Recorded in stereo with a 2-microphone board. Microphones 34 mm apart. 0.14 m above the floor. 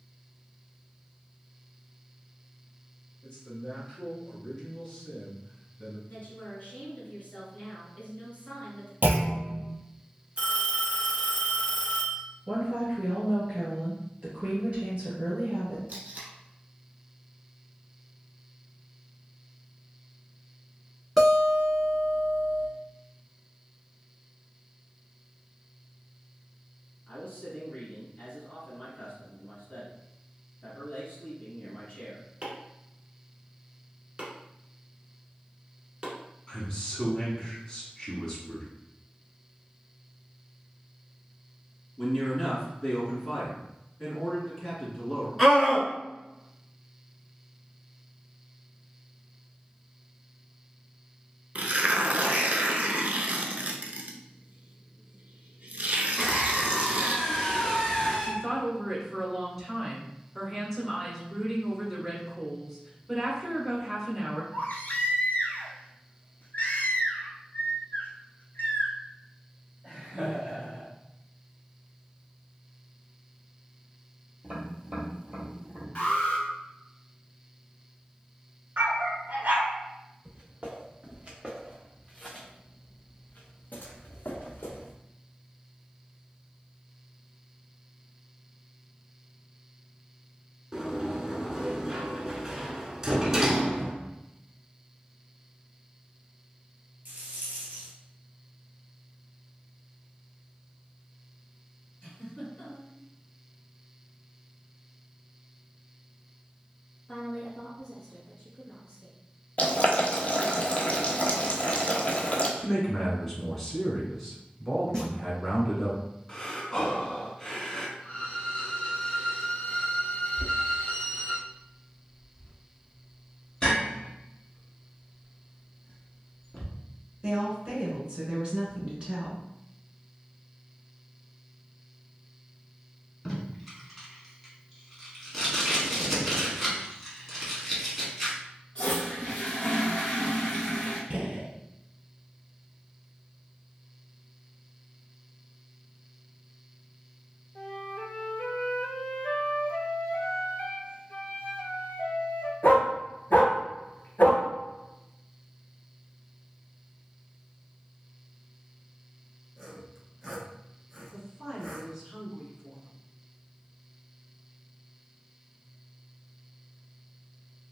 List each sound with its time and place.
3.2 s a man speaking: 20° left (ahead or behind), 2.0 m; by 6.0 s 5° left (ahead or behind), 1.7 m
6.1 s a woman speaking: 45° left (ahead or behind), 1.8 m
9.0 s a clunk: 65° right (ahead or behind), 0.9 m
10.4 s a phone ringing: 25° right (ahead or behind), 1.4 m
12.5 s a woman speaking: 35° right (ahead or behind), 2.0 m
15.9 s tape being pulled: 55° right (ahead or behind), 1.2 m
21.2 s a guitar: 5° right (ahead or behind), 1.2 m
27.1 s a man speaking: 30° left (ahead or behind), 1.3 m
32.4 s chopping: 25° right (ahead or behind), 1.2 m
36.5 s a man speaking: 20° left (ahead or behind), 1.1 m
42.0 s a man speaking: 10° left (ahead or behind), 1.7 m
45.4 s a scream: centre (ahead or behind), 1.5 m
51.5 s tearing paper: 50° right (ahead or behind), 0.5 m
56.2 s a scream: 15° left (ahead or behind), 1.1 m
58.2 s a woman speaking: 5° left (ahead or behind), 1.1 m
64.5 s a baby crying: 60° left (ahead or behind), 0.7 m
69.8 s laughter: 30° right (ahead or behind), 1.6 m
74.4 s tapping: 35° right (ahead or behind), 1.5 m
76.0 s an alarm: 40° left (ahead or behind), 1.3 m
78.8 s a dog barking: 50° right (ahead or behind), 0.7 m
80.2 s footsteps: 40° right (ahead or behind), 1.6 m; by 84.9 s 75° left (ahead or behind), 1.6 m
90.7 s a sliding door: 15° right (ahead or behind), 0.7 m
97.0 s a rattle: 50° right (ahead or behind), 1.2 m
102.0 s a giggle: 30° left (ahead or behind), 2.0 m
107.1 s a woman speaking: 20° left (ahead or behind), 1.7 m
109.6 s boiling: 45° left (ahead or behind), 0.8 m
112.6 s a man speaking: 5° left (ahead or behind), 1.2 m
114.9 s a snare drum: 20° left (ahead or behind), 1.2 m
116.3 s breathing: 20° left (ahead or behind), 0.7 m
118.0 s a violin: 40° left (ahead or behind), 1.0 m
120.4 s knocking: 25° left (ahead or behind), 1.1 m
127.2 s a woman speaking: 30° right (ahead or behind), 1.3 m
133.2 s tape being pulled: 5° left (ahead or behind), 1.2 m
138.8 s a toilet flushing: 25° left (ahead or behind), 1.2 m
141.1 s a gunshot: 40° right (ahead or behind), 0.9 m
147.6 s a flute: 55° left (ahead or behind), 0.9 m
152.6 s a dog barking: 60° left (ahead or behind), 1.0 m
159.6 s sawing: centre (ahead or behind), 1.3 m
161.1 s a woman speaking: 15° right (ahead or behind), 1.2 m